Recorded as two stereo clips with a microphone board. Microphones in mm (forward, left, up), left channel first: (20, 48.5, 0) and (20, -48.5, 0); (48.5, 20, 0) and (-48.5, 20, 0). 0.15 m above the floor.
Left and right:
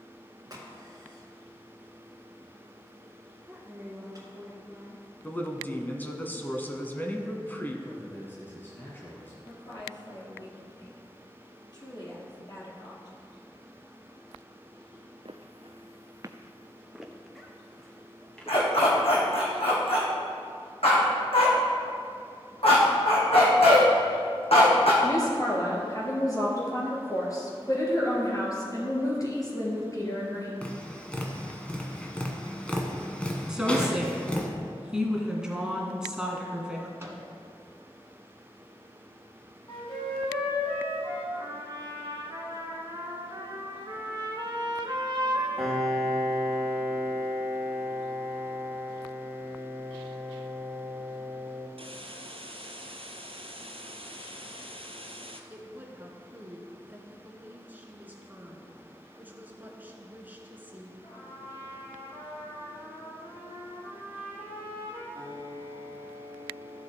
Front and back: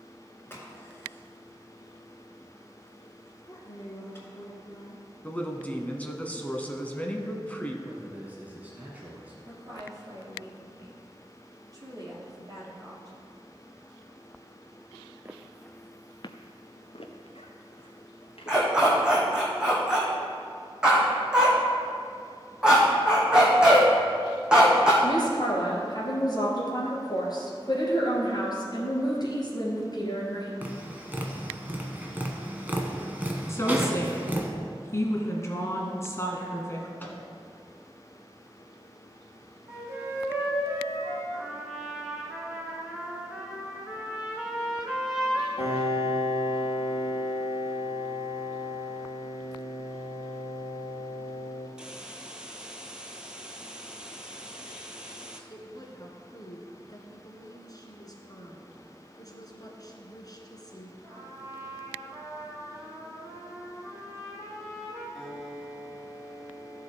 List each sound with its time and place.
0.5 s a crack: 55° right, 2 m
3.5 s a woman speaking: 5° right, 2 m
5.2 s a woman speaking: 50° left, 1.0 m
7.8 s a man speaking: 130° left, 1.5 m
9.5 s a woman speaking: 130° left, 3 m
15.2 s footsteps: 115° right, 0.8 m; by 19.4 s 10° left, 3.5 m
18.5 s a dog barking: 100° left, 2.5 m
25.0 s a woman speaking: 40° left, 3 m
30.6 s tapping: 145° left, 1.2 m
33.5 s a woman speaking: 15° right, 1.4 m
37.0 s a microwave: 50° right, 1.4 m
39.7 s a flute: 120° left, 3.5 m
41.3 s a trumpet: 100° right, 1.4 m
45.6 s a piano: 5° left, 2.5 m
51.8 s a hiss: 100° right, 0.9 m
55.5 s a woman speaking: 25° right, 1.5 m
61.0 s a trumpet: 115° left, 3.5 m
65.2 s a piano: 85° right, 2 m